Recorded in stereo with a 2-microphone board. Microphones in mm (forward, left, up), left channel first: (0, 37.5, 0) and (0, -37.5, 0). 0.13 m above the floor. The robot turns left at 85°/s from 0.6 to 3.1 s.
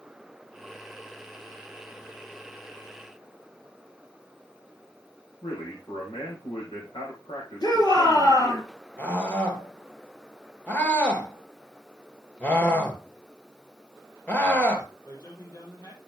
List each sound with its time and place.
5.4 s a man speaking: 75° left (ahead or behind), 6.5 m
7.6 s a shout: 55° left (ahead or behind), 3 m
9.0 s a scream: 20° left (ahead or behind), 2.5 m
15.1 s a man speaking: 60° left (ahead or behind), 5.5 m